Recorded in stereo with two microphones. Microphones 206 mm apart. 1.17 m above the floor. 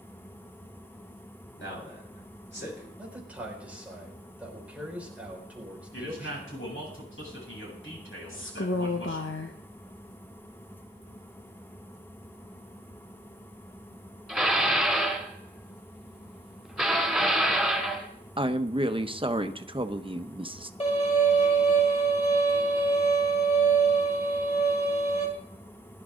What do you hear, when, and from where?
1.6 s a man speaking: 70° left (ahead or behind), 9 m; by 2.9 s 60° left (ahead or behind), 9 m
3.0 s a man speaking: 5° right (ahead or behind), 5 m
5.9 s a man speaking: 75° left (ahead or behind), 8 m
8.3 s a woman speaking: 80° left, 1.0 m
14.3 s dishes clattering: centre (ahead or behind), 2.5 m
18.4 s a woman speaking: 25° right (ahead or behind), 1.0 m
20.8 s a violin: 30° left (ahead or behind), 4 m